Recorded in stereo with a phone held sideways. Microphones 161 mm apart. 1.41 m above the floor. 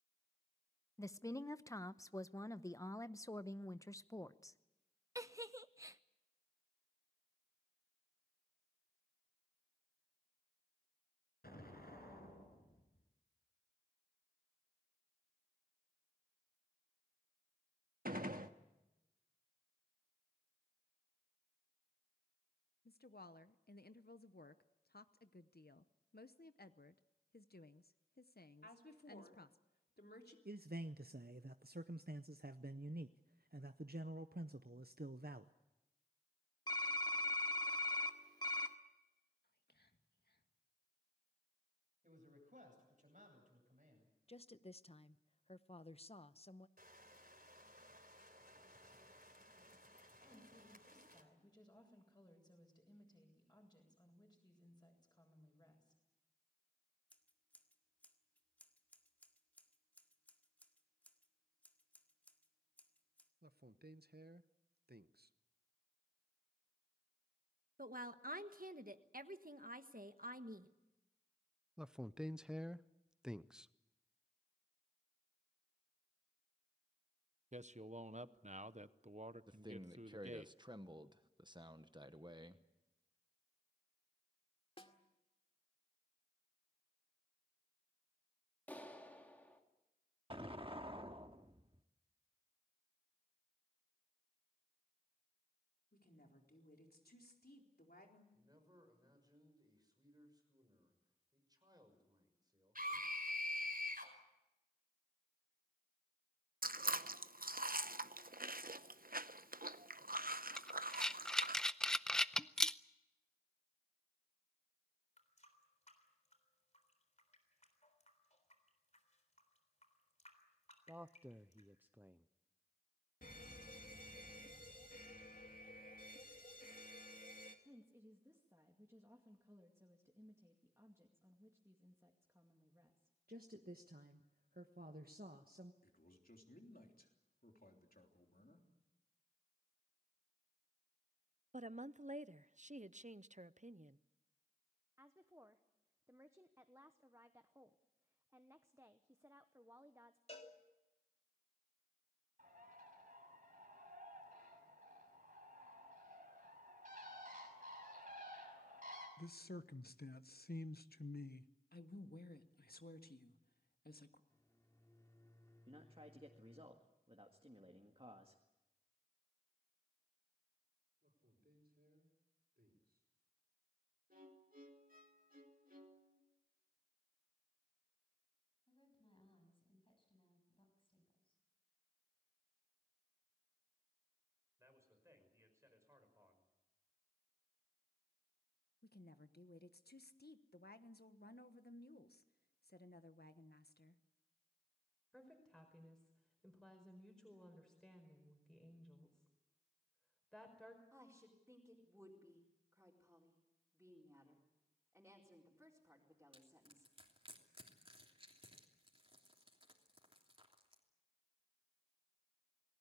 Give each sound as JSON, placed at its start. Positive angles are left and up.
{"t": 1.0, "sound": "a woman speaking", "side_deg": 20, "distance_m": 0.8}
{"t": 5.2, "sound": "a giggle", "side_deg": -20, "distance_m": 0.6}
{"t": 11.4, "sound": "an explosion", "side_deg": 70, "distance_m": 5.0}
{"t": 18.1, "sound": "a gunshot", "side_deg": -60, "distance_m": 1.3}
{"t": 22.9, "sound": "a woman speaking", "side_deg": 75, "distance_m": 0.7}
{"t": 28.6, "sound": "a woman speaking", "side_deg": 85, "distance_m": 3.0}
{"t": 30.4, "sound": "a man speaking", "side_deg": -75, "distance_m": 0.6}
{"t": 36.7, "sound": "typing on a keyboard", "side_deg": 25, "distance_m": 1.6}
{"t": 39.4, "sound": "whispering", "side_deg": 85, "distance_m": 2.0}
{"t": 42.0, "sound": "a man speaking", "side_deg": -50, "distance_m": 9.5}
{"t": 44.3, "sound": "a woman speaking", "side_deg": 40, "distance_m": 0.8}
{"t": 46.8, "sound": "crushing", "side_deg": -70, "distance_m": 3.0}
{"t": 50.2, "sound": "a woman speaking", "side_deg": 25, "distance_m": 8.0}
{"t": 57.1, "sound": "scissors", "side_deg": 10, "distance_m": 1.7}
{"t": 63.4, "sound": "a man speaking", "side_deg": -80, "distance_m": 0.9}
{"t": 67.8, "sound": "a woman speaking", "side_deg": -60, "distance_m": 1.2}
{"t": 71.8, "sound": "a man speaking", "side_deg": -5, "distance_m": 0.5}
{"t": 77.5, "sound": "a man speaking", "side_deg": -45, "distance_m": 0.8}
{"t": 79.5, "sound": "a man speaking", "side_deg": -30, "distance_m": 1.0}
{"t": 84.8, "sound": "a snare drum", "side_deg": 35, "distance_m": 2.0}
{"t": 88.7, "sound": "a clap", "side_deg": 10, "distance_m": 2.5}
{"t": 90.3, "sound": "an explosion", "side_deg": -35, "distance_m": 1.2}
{"t": 95.9, "sound": "a woman speaking", "side_deg": 70, "distance_m": 4.0}
{"t": 98.3, "sound": "a man speaking", "side_deg": -25, "distance_m": 6.5}
{"t": 102.8, "sound": "a scream", "side_deg": -60, "distance_m": 6.0}
{"t": 106.6, "sound": "chewing", "side_deg": -65, "distance_m": 0.6}
{"t": 110.6, "sound": "breathing", "side_deg": 5, "distance_m": 0.6}
{"t": 115.2, "sound": "a running tap", "side_deg": 45, "distance_m": 4.0}
{"t": 120.9, "sound": "a man speaking", "side_deg": -10, "distance_m": 0.6}
{"t": 123.2, "sound": "an alarm", "side_deg": 60, "distance_m": 2.5}
{"t": 127.7, "sound": "a woman speaking", "side_deg": -15, "distance_m": 2.5}
{"t": 133.3, "sound": "a woman speaking", "side_deg": -70, "distance_m": 1.2}
{"t": 135.8, "sound": "a man speaking", "side_deg": 65, "distance_m": 3.5}
{"t": 141.5, "sound": "a woman speaking", "side_deg": -50, "distance_m": 0.6}
{"t": 145.0, "sound": "a woman speaking", "side_deg": -15, "distance_m": 1.0}
{"t": 150.3, "sound": "a cowbell", "side_deg": 40, "distance_m": 3.0}
{"t": 152.4, "sound": "a bird", "side_deg": -55, "distance_m": 6.5}
{"t": 159.2, "sound": "a man speaking", "side_deg": 75, "distance_m": 1.0}
{"t": 161.7, "sound": "a woman speaking", "side_deg": 70, "distance_m": 1.5}
{"t": 164.3, "sound": "a microwave", "side_deg": 20, "distance_m": 3.0}
{"t": 165.7, "sound": "a man speaking", "side_deg": -35, "distance_m": 1.8}
{"t": 171.0, "sound": "a man speaking", "side_deg": -85, "distance_m": 5.5}
{"t": 174.1, "sound": "a violin", "side_deg": -60, "distance_m": 2.5}
{"t": 178.7, "sound": "a woman speaking", "side_deg": 35, "distance_m": 8.0}
{"t": 184.6, "sound": "a man speaking", "side_deg": -20, "distance_m": 5.5}
{"t": 188.8, "sound": "a woman speaking", "side_deg": 80, "distance_m": 1.4}
{"t": 195.1, "sound": "a woman speaking", "side_deg": 5, "distance_m": 4.5}
{"t": 200.9, "sound": "a woman speaking", "side_deg": -10, "distance_m": 4.5}
{"t": 206.3, "sound": "crushing", "side_deg": -35, "distance_m": 3.0}